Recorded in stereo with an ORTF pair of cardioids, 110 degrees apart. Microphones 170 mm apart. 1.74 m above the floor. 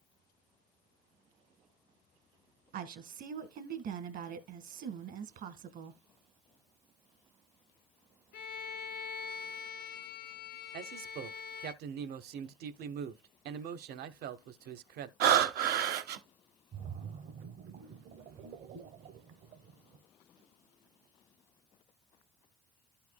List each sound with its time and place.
2.7 s a woman speaking: 65° right, 1.7 m
8.3 s a violin: 65° left, 0.7 m
10.7 s a man speaking: 70° right, 1.0 m
15.2 s breathing: 70° right, 0.8 m
16.7 s a splash: 60° right, 1.2 m